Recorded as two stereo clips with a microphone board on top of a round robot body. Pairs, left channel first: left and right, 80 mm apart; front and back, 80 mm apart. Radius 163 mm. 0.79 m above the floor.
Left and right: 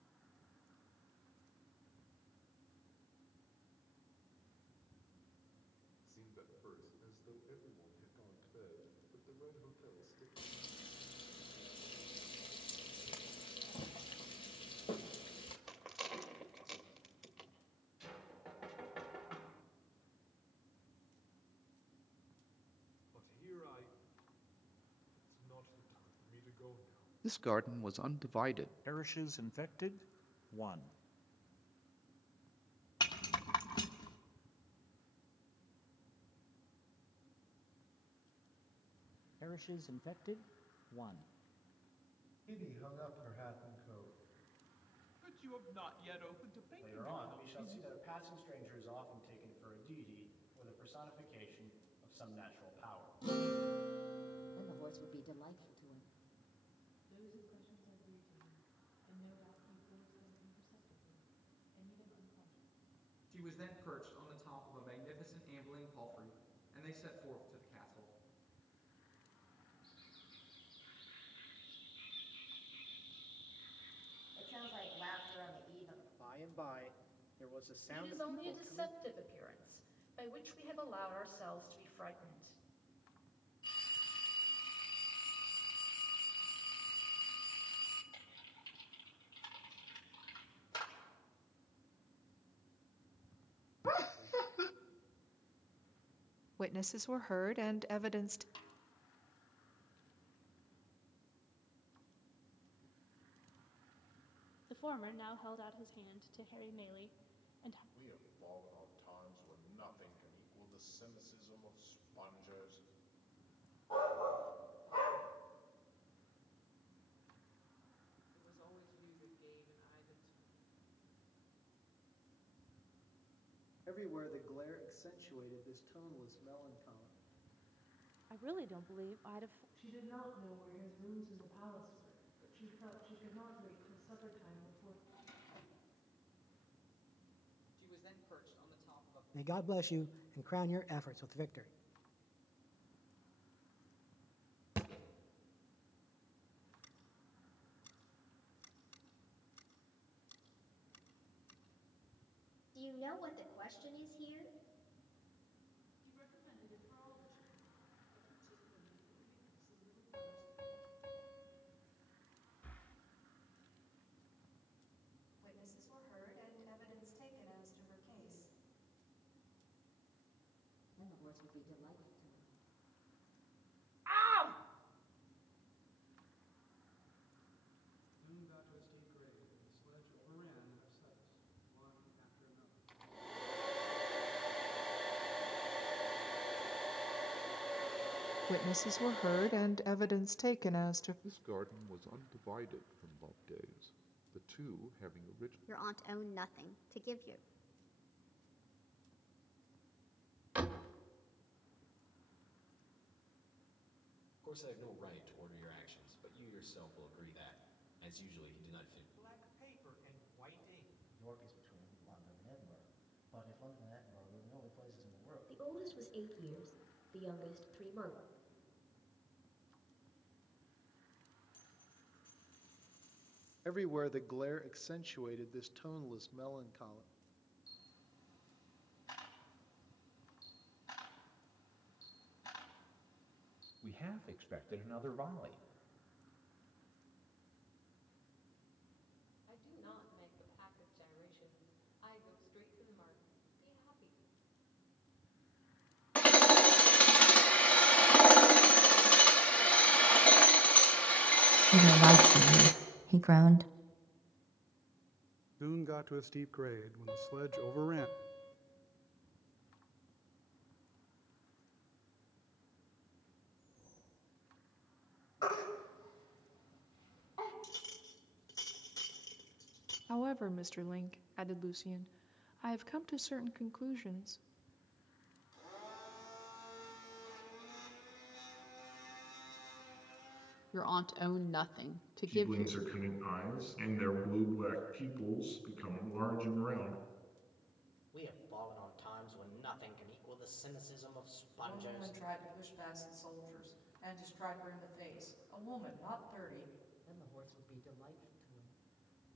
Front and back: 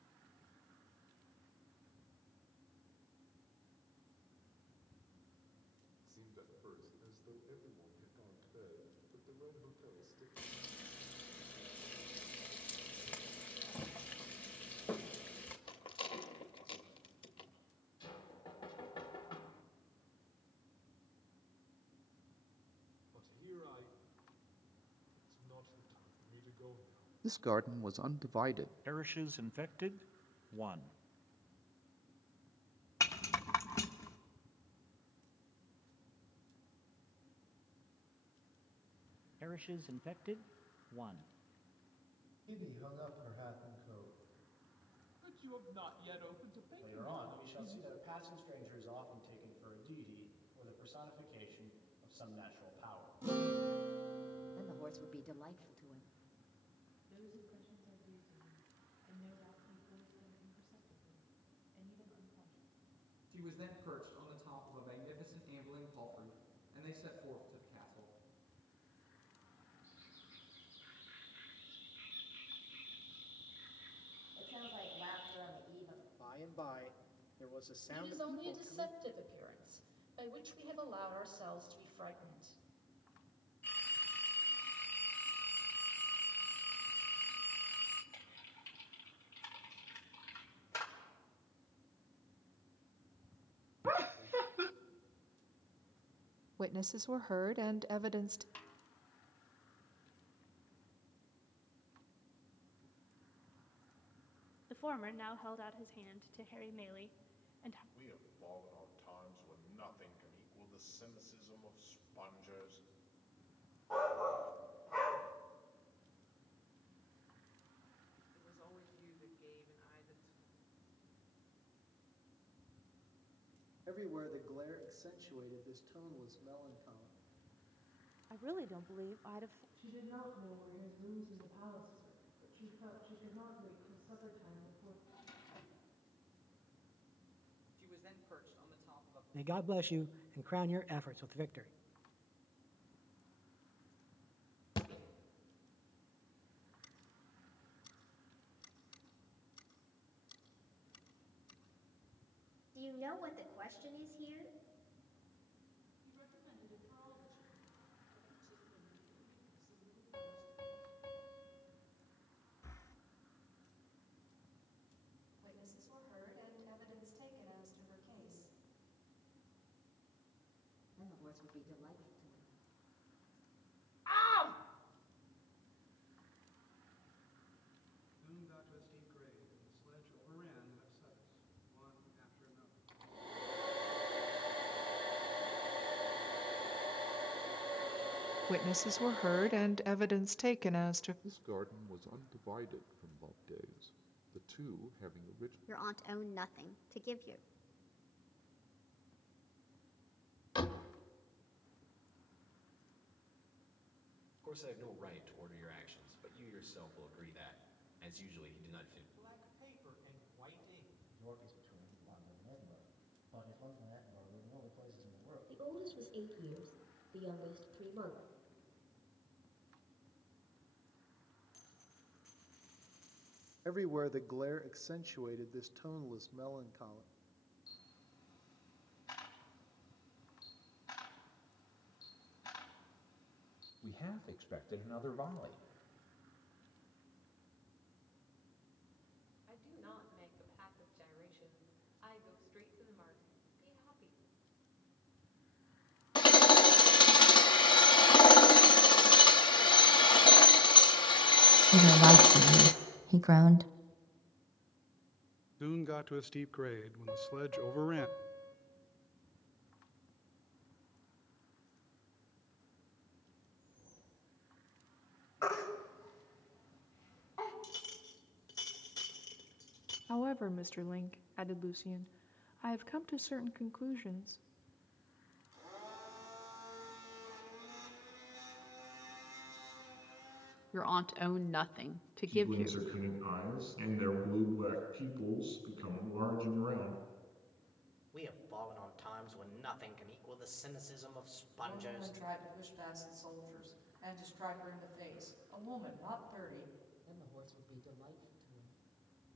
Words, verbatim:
It seemed at first as though everyone had gone to bed, but the Wren Hotel still continued. But here I... It's not the time for me to go now. This garden was undivided. Parishes infected, one. Parishes infected, one. Phoebe hung up her hat and coat. But you have not yet opened the bank. Later on, we shall see that a passing stranger is often taken for a deity or the personification of some natural power. Then the horse would be delightful to him. Those impressions are dear to him, and no doubt he records them imperceptibly, and even unconsciously. He was then perched on the top of a magnificent ambling palfrey, and they set forth to the castle. It sounds like laughter on the eve of... By and by, there was a sound of... It is only a deceptive appearance, by which we have allowed ourselves to be frightened. Witnesses were heard and evidenced. The former now held out his hand to Harry Maylie, and we have fallen on times when nothing can equal the cynicism of spongers. It was always you that gave and I that took. Everywhere the glare accentuated this tone was melancholy. I really don't believe I'd have... She did not know where his rooms in the palace were, but she felt she could not wait till supper time before... She was then perched on the top of a... May God bless you and crown your efforts with victory. Do you know what the question is here? He recommended it for all the children, but particularly for Beatrix, the little girl's friend. Witnesses were heard and evidence taken as to her case. Then the horse would be delightful to him. Ow! Soon got to a steep grade, and the sledge overran their sights, one after another. Witnesses were heard and evidence taken as to... This garden was undivided from both days, the two having a rich... Your aunt owned nothing to give you. Of course, I have no right to order your actions, but you yourself will agree that, as usually, he did not fit... Black paper and white ink. York is between London and Edinburgh, but if London and Edinburgh were the only places in the world... The oldest was eight years, the youngest three months. Everywhere the glare accentuated this toneless melancholy. We half expected another volley. I do not make a pack of gyrations. I go straight to the mark. Be happy. You don't like me, he groaned. Soon got to a steep grade when the sledge overran. However, Mister Link, added Lucian, I have come to certain conclusions. Your aunt owned nothing to give you. Tieflings are cunning eyes, and their blue-black pupils become large and round. We have fallen on times when nothing can equal the cynicism of spongers. One woman tried to push past the soldiers and to strike her in the face. A woman, not thirty. Then the horse would be delightful to him.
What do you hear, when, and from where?
6.0 s a man speaking: 140° left, 4.5 m
10.4 s frying: 75° left, 1.5 m
15.7 s a rattle: straight ahead, 1.1 m
18.0 s knocking: 5° right, 1.6 m
23.1 s a man speaking: 150° left, 3 m
27.2 s a man speaking: straight behind, 0.6 m
28.9 s a man speaking: 125° left, 0.6 m
33.0 s a rattle: 55° left, 0.8 m
39.4 s a man speaking: 110° left, 0.6 m
42.5 s a man speaking: 155° left, 5.5 m
45.2 s a woman speaking: 175° right, 1.4 m
46.8 s a man speaking: 155° left, 7.5 m
53.2 s a guitar: 115° left, 5.5 m
54.6 s a woman speaking: 80° left, 1.6 m
57.1 s a woman speaking: 100° left, 5 m
63.3 s a man speaking: 175° left, 9.5 m
69.8 s a bird: 110° left, 6 m
74.4 s a woman speaking: 175° left, 8.5 m
76.2 s a man speaking: 25° left, 1.9 m
77.9 s a woman speaking: 160° left, 3.5 m
83.6 s a phone ringing: 70° left, 1.7 m
88.1 s typing on a keyboard: 55° left, 3.5 m
93.8 s laughter: 130° left, 0.7 m
96.6 s a woman speaking: straight behind, 0.5 m
98.5 s a snare drum: 70° left, 2 m
104.7 s a woman speaking: 70° left, 1.2 m
107.9 s a man speaking: 60° left, 5 m
113.9 s a shout: 85° left, 3.5 m
118.3 s a woman speaking: 65° left, 4.5 m
123.9 s a man speaking: 140° left, 2.5 m
128.3 s a woman speaking: 140° right, 0.7 m
129.8 s a woman speaking: 175° left, 7.5 m
135.1 s a drawer: 45° left, 3 m
137.8 s a man speaking: 120° left, 3.5 m
139.3 s a man speaking: 125° left, 0.6 m
144.8 s a thud: 25° right, 1.5 m
146.8 s scissors: 25° left, 3.5 m
152.8 s a woman speaking: 120° left, 3.5 m
156.0 s a woman speaking: 135° left, 9 m
160.1 s a piano: 30° left, 4 m
162.6 s breathing: 30° left, 0.8 m
165.4 s a woman speaking: 140° left, 7 m
171.0 s a woman speaking: 100° left, 9.5 m
174.1 s a shout: 30° right, 1.1 m
178.2 s a man speaking: 80° left, 9 m
182.9 s a hair dryer: 175° left, 6.5 m
188.5 s a woman speaking: 90° left, 0.7 m
191.2 s a man speaking: 160° right, 0.7 m
195.7 s a woman speaking: 45° left, 0.8 m
200.6 s a door slam: 20° right, 1.4 m
204.4 s a man speaking: 110° left, 3 m
209.1 s a man speaking: 145° left, 4.5 m
211.1 s a man speaking: 175° left, 6 m
215.5 s a woman speaking: 175° left, 3.5 m
221.5 s a dropped coin: 95° left, 8 m
223.7 s a man speaking: 175° left, 0.8 m
227.7 s a camera shutter: 45° left, 3.5 m
233.8 s a man speaking: 25° right, 1.4 m
239.5 s a woman speaking: 105° left, 5 m
246.2 s hammering: 20° left, 1.3 m
251.7 s a woman speaking: 140° right, 0.8 m
255.6 s a man speaking: 80° right, 0.6 m
257.1 s a piano: 120° left, 3 m
263.6 s a whoosh: 150° left, 7 m
265.4 s a baby crying: 55° left, 3.5 m
267.6 s a clink: 45° left, 2 m
270.1 s a woman speaking: 5° right, 0.8 m
275.5 s a blender: 130° left, 6 m
280.7 s a woman speaking: 70° left, 0.8 m
282.3 s a man speaking: 165° left, 9 m
288.1 s a man speaking: 95° left, 3 m
291.6 s a woman speaking: 135° left, 7 m
297.1 s a woman speaking: 160° left, 3.5 m